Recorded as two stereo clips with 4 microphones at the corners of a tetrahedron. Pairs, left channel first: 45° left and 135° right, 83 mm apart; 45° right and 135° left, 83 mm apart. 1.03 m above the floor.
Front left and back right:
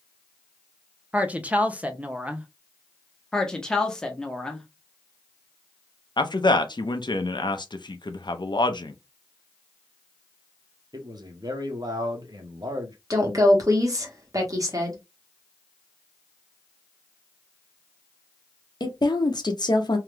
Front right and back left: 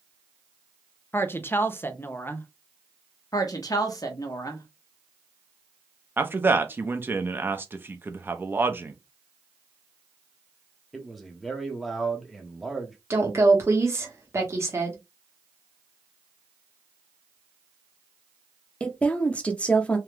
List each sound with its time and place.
1.1 s a woman speaking: 75° right, 0.5 m
3.3 s a woman speaking: 35° right, 0.9 m
6.2 s a man speaking: 70° left, 0.6 m
10.9 s a man speaking: 135° right, 1.0 m
13.1 s a woman speaking: 175° right, 1.2 m
18.8 s a woman speaking: 25° left, 0.8 m